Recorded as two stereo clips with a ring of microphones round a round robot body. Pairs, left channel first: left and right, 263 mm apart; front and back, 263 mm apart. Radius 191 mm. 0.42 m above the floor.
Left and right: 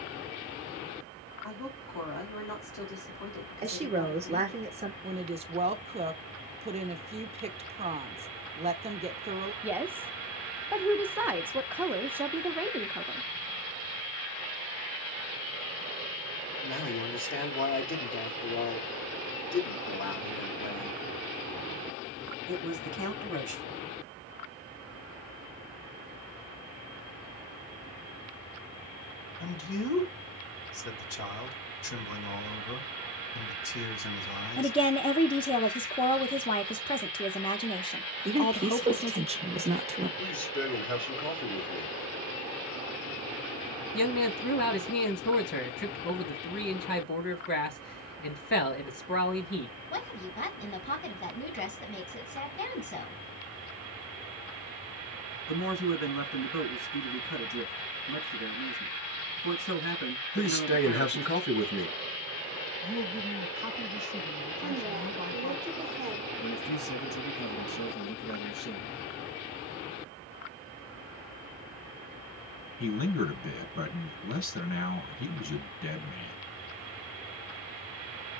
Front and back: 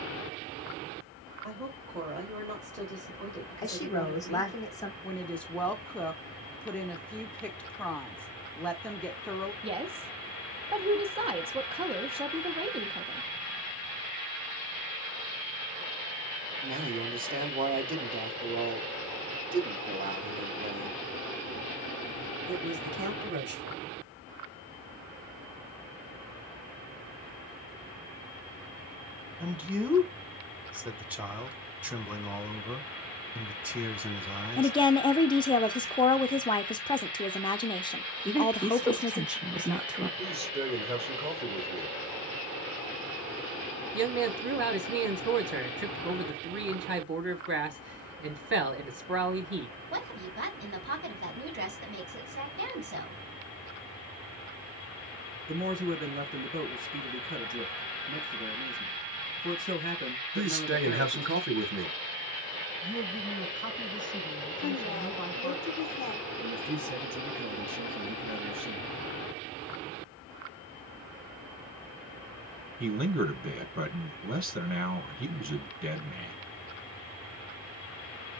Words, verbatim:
I hope, Cora, you're not still disappointed As because I she did not rose, agree. laughing at some. When it is well cooked, put in a few picked prawns. Let them get thoroughly. Yes, but who decides what color shall be the raven color? Now you understand why I didn't, after all, didn't go out a little early. It was the Count de Rochefort. And you? Said the child, trembling all over, and with tears in his eyes. And again every detail of his quarrel with his wife was present to his imagination. Even all peaceful the hopelessness tension was not to. Please stay and have some coffee with me. The young man threw out his hands towards her, tripped over the three-inch-high border of grass, and fell in a sprawling heap. What have you got in the pocket of that new dress that makes it sag down so? The Moors who had been left in the boat were speedily cut adrift, much to their amazement. For it so happened that Please stay and have some coffee with me. You will give me a copy of the singing book I shall know by heart. Lifted his head. In a few seconds he recovered himself and looked rather ashamed. He lingered a bit, but in less than an hour he was a dead man.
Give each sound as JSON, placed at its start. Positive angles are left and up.
{"t": 1.4, "sound": "a woman speaking", "azimuth_deg": 120, "distance_m": 2.0}
{"t": 3.6, "sound": "a woman speaking", "azimuth_deg": -60, "distance_m": 1.4}
{"t": 5.0, "sound": "a woman speaking", "azimuth_deg": -80, "distance_m": 0.8}
{"t": 9.6, "sound": "a woman speaking", "azimuth_deg": -160, "distance_m": 0.9}
{"t": 16.6, "sound": "a man speaking", "azimuth_deg": 125, "distance_m": 1.8}
{"t": 22.5, "sound": "a woman speaking", "azimuth_deg": 130, "distance_m": 2.5}
{"t": 29.4, "sound": "a man speaking", "azimuth_deg": 95, "distance_m": 1.9}
{"t": 34.6, "sound": "a woman speaking", "azimuth_deg": 50, "distance_m": 0.8}
{"t": 38.2, "sound": "a woman speaking", "azimuth_deg": -100, "distance_m": 0.9}
{"t": 40.2, "sound": "a man speaking", "azimuth_deg": 115, "distance_m": 2.0}
{"t": 43.9, "sound": "a man speaking", "azimuth_deg": 135, "distance_m": 3.5}
{"t": 49.9, "sound": "a woman speaking", "azimuth_deg": 135, "distance_m": 3.0}
{"t": 55.5, "sound": "a man speaking", "azimuth_deg": 125, "distance_m": 4.5}
{"t": 60.4, "sound": "a man speaking", "azimuth_deg": 135, "distance_m": 2.5}
{"t": 62.8, "sound": "a woman speaking", "azimuth_deg": 120, "distance_m": 3.5}
{"t": 64.6, "sound": "a woman speaking", "azimuth_deg": -25, "distance_m": 1.2}
{"t": 66.4, "sound": "a man speaking", "azimuth_deg": 140, "distance_m": 3.0}
{"t": 72.8, "sound": "a man speaking", "azimuth_deg": 125, "distance_m": 4.0}